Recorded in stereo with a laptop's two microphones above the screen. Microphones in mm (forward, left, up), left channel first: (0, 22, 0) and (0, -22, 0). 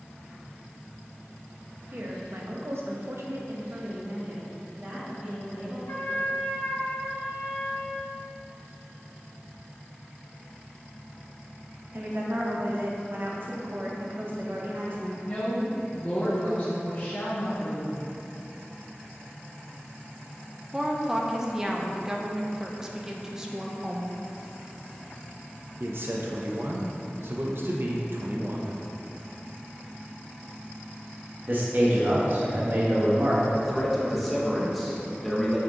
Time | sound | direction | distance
1.9 | a woman speaking | 50° right (ahead or behind) | 0.9 m
5.9 | a trumpet | 70° left (ahead or behind) | 1.5 m
11.9 | a woman speaking | 50° right (ahead or behind) | 1.1 m
15.2 | a woman speaking | 30° left (ahead or behind) | 1.0 m
20.7 | a woman speaking | 15° right (ahead or behind) | 0.7 m
25.8 | a man speaking | 60° right (ahead or behind) | 0.5 m
31.5 | a man speaking | 45° right (ahead or behind) | 1.0 m
33.5 | a man speaking | 5° left (ahead or behind) | 0.9 m